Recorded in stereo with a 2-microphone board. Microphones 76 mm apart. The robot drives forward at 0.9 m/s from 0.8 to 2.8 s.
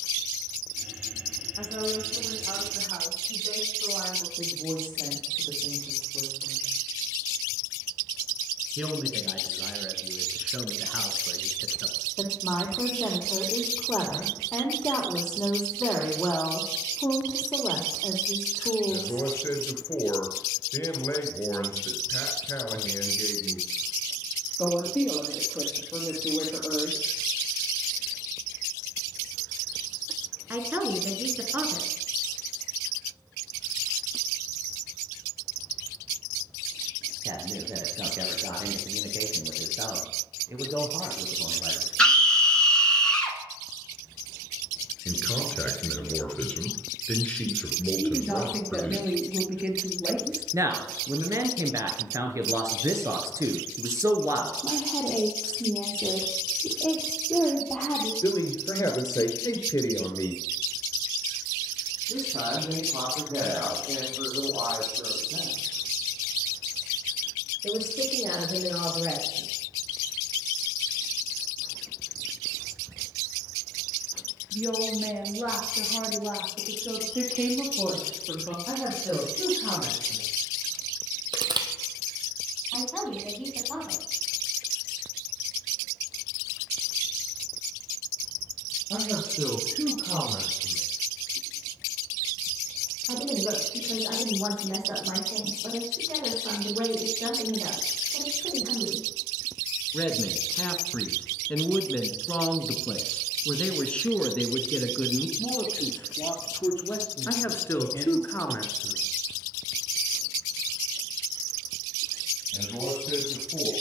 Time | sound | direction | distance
1.6 | a woman speaking | 60° right (ahead or behind) | 6.5 m
4.4 | a woman speaking | 35° right (ahead or behind) | 4 m
8.8 | a man speaking | 5° right (ahead or behind) | 1.5 m
12.2 | a woman speaking | 10° left (ahead or behind) | 3 m
18.9 | a man speaking | 30° left (ahead or behind) | 1.5 m
24.6 | a woman speaking | centre (ahead or behind) | 3 m
30.5 | a woman speaking | 25° right (ahead or behind) | 1.5 m
37.2 | a man speaking | 40° right (ahead or behind) | 2 m
42.0 | a scream | 15° left (ahead or behind) | 1.1 m
45.0 | a man speaking | 15° left (ahead or behind) | 1.9 m
48.0 | a woman speaking | 10° right (ahead or behind) | 2 m
50.5 | a man speaking | 45° right (ahead or behind) | 1.6 m
54.6 | a woman speaking | 10° left (ahead or behind) | 3 m
58.2 | a man speaking | 40° left (ahead or behind) | 1.5 m
62.1 | a man speaking | 50° right (ahead or behind) | 5 m
67.6 | a woman speaking | 50° right (ahead or behind) | 2.5 m
74.5 | a woman speaking | 30° right (ahead or behind) | 2.5 m
77.2 | a woman speaking | 15° right (ahead or behind) | 2.5 m
78.7 | a man speaking | 30° right (ahead or behind) | 5 m
81.3 | crushing | 75° right (ahead or behind) | 1.5 m
82.7 | a woman speaking | 5° right (ahead or behind) | 4 m
88.9 | a man speaking | centre (ahead or behind) | 4 m
93.1 | a woman speaking | 45° right (ahead or behind) | 6.5 m
99.9 | a man speaking | 15° left (ahead or behind) | 1.1 m
105.4 | a man speaking | 25° left (ahead or behind) | 1.5 m
107.3 | a man speaking | 30° left (ahead or behind) | 1.3 m
112.5 | a man speaking | 10° left (ahead or behind) | 2.5 m